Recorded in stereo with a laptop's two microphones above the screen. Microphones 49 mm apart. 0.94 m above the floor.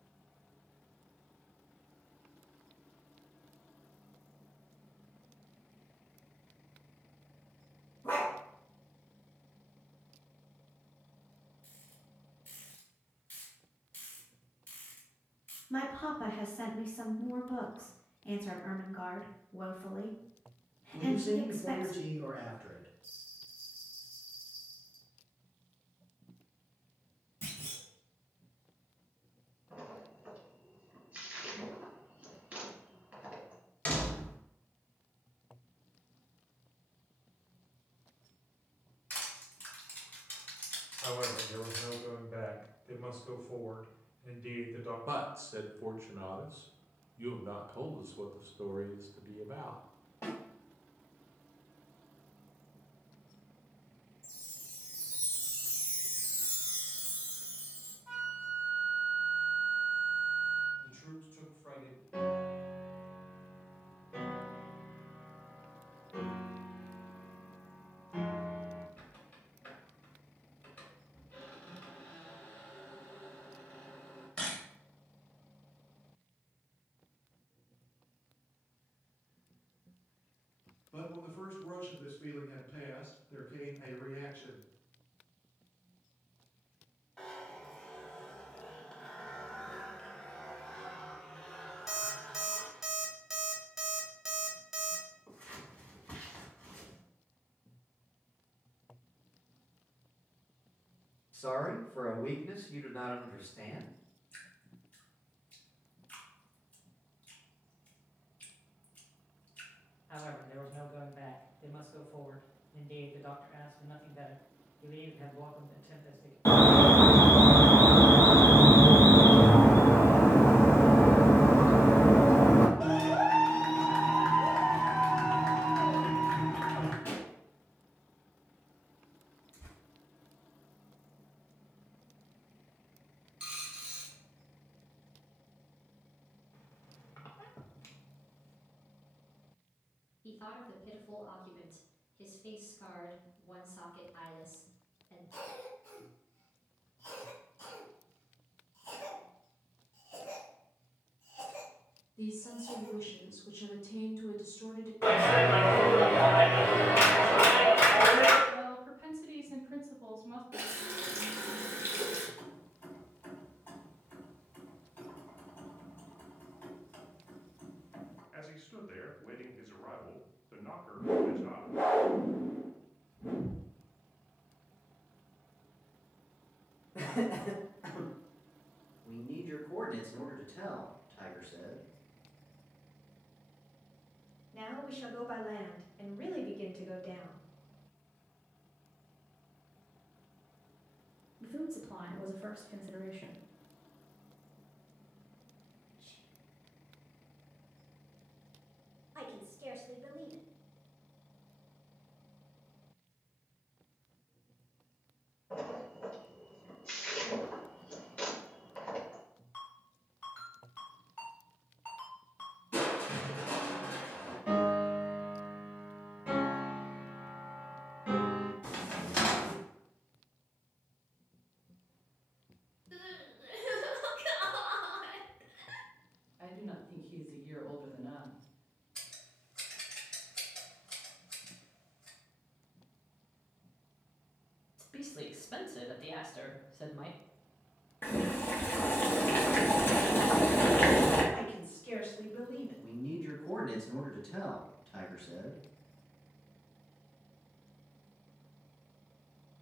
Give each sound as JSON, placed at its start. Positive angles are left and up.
{"t": 8.0, "sound": "a dog barking", "side_deg": 40, "distance_m": 0.8}
{"t": 11.6, "sound": "a rattle", "side_deg": 40, "distance_m": 1.7}
{"t": 15.7, "sound": "a woman speaking", "side_deg": 30, "distance_m": 1.0}
{"t": 20.9, "sound": "a man speaking", "side_deg": -40, "distance_m": 0.8}
{"t": 23.0, "sound": "a bell", "side_deg": 35, "distance_m": 1.3}
{"t": 27.4, "sound": "a clunk", "side_deg": 55, "distance_m": 1.3}
{"t": 29.7, "sound": "a splash", "side_deg": -25, "distance_m": 1.5}
{"t": 33.9, "sound": "a door slam", "side_deg": 30, "distance_m": 0.8}
{"t": 39.1, "sound": "crushing", "side_deg": 40, "distance_m": 1.7}
{"t": 41.0, "sound": "a man speaking", "side_deg": -20, "distance_m": 1.2}
{"t": 45.1, "sound": "a man speaking", "side_deg": -60, "distance_m": 0.5}
{"t": 50.2, "sound": "a snare drum", "side_deg": 65, "distance_m": 1.1}
{"t": 54.2, "sound": "a chime", "side_deg": 65, "distance_m": 1.2}
{"t": 58.1, "sound": "a flute", "side_deg": -10, "distance_m": 0.8}
{"t": 60.8, "sound": "a man speaking", "side_deg": 35, "distance_m": 1.4}
{"t": 62.1, "sound": "a piano", "side_deg": 20, "distance_m": 0.8}
{"t": 69.0, "sound": "a squeak", "side_deg": 30, "distance_m": 1.4}
{"t": 74.4, "sound": "a camera shutter", "side_deg": 20, "distance_m": 0.8}
{"t": 80.9, "sound": "a man speaking", "side_deg": 40, "distance_m": 1.1}
{"t": 87.2, "sound": "a zipper", "side_deg": 15, "distance_m": 0.6}
{"t": 91.9, "sound": "an alarm clock", "side_deg": -5, "distance_m": 0.7}
{"t": 95.3, "sound": "scissors", "side_deg": 30, "distance_m": 1.7}
{"t": 101.3, "sound": "a man speaking", "side_deg": 40, "distance_m": 0.8}
{"t": 104.3, "sound": "dripping", "side_deg": 30, "distance_m": 0.6}
{"t": 110.1, "sound": "a man speaking", "side_deg": 45, "distance_m": 1.4}
{"t": 116.5, "sound": "an alarm", "side_deg": 60, "distance_m": 0.7}
{"t": 122.8, "sound": "a clap", "side_deg": 10, "distance_m": 1.0}
{"t": 127.0, "sound": "a pop", "side_deg": 45, "distance_m": 1.5}
{"t": 129.5, "sound": "tearing paper", "side_deg": 50, "distance_m": 1.3}
{"t": 133.4, "sound": "a dropped coin", "side_deg": -20, "distance_m": 1.0}
{"t": 136.5, "sound": "a squeak", "side_deg": 70, "distance_m": 0.6}
{"t": 140.2, "sound": "a woman speaking", "side_deg": 50, "distance_m": 1.4}
{"t": 145.3, "sound": "a cough", "side_deg": 60, "distance_m": 1.4}
{"t": 152.2, "sound": "a woman speaking", "side_deg": 65, "distance_m": 1.1}
{"t": 155.0, "sound": "a clap", "side_deg": 55, "distance_m": 1.3}
{"t": 158.5, "sound": "a woman speaking", "side_deg": -60, "distance_m": 0.7}
{"t": 160.5, "sound": "a running tap", "side_deg": -50, "distance_m": 0.8}
{"t": 162.4, "sound": "keys jangling", "side_deg": 45, "distance_m": 1.5}
{"t": 168.3, "sound": "a man speaking", "side_deg": 10, "distance_m": 0.6}
{"t": 171.0, "sound": "a whoosh", "side_deg": 45, "distance_m": 1.5}
{"t": 176.9, "sound": "laughter", "side_deg": 50, "distance_m": 1.3}
{"t": 179.0, "sound": "a man speaking", "side_deg": 40, "distance_m": 1.1}
{"t": 184.5, "sound": "a woman speaking", "side_deg": 20, "distance_m": 0.9}
{"t": 191.4, "sound": "a woman speaking", "side_deg": -20, "distance_m": 0.5}
{"t": 196.0, "sound": "whispering", "side_deg": 20, "distance_m": 0.8}
{"t": 199.2, "sound": "a woman speaking", "side_deg": -55, "distance_m": 0.6}
{"t": 205.5, "sound": "a splash", "side_deg": 30, "distance_m": 1.0}
{"t": 209.5, "sound": "a ringtone", "side_deg": 30, "distance_m": 1.4}
{"t": 212.7, "sound": "crushing", "side_deg": 35, "distance_m": 1.8}
{"t": 214.5, "sound": "a piano", "side_deg": -30, "distance_m": 1.1}
{"t": 218.6, "sound": "a crack", "side_deg": 30, "distance_m": 1.2}
{"t": 222.9, "sound": "crying", "side_deg": -30, "distance_m": 0.9}
{"t": 226.4, "sound": "a woman speaking", "side_deg": -35, "distance_m": 0.8}
{"t": 228.9, "sound": "scissors", "side_deg": 15, "distance_m": 0.6}
{"t": 234.8, "sound": "a woman speaking", "side_deg": 15, "distance_m": 0.9}
{"t": 238.0, "sound": "boiling", "side_deg": 45, "distance_m": 0.5}
{"t": 241.3, "sound": "a woman speaking", "side_deg": 35, "distance_m": 1.6}
{"t": 242.8, "sound": "a man speaking", "side_deg": 10, "distance_m": 1.0}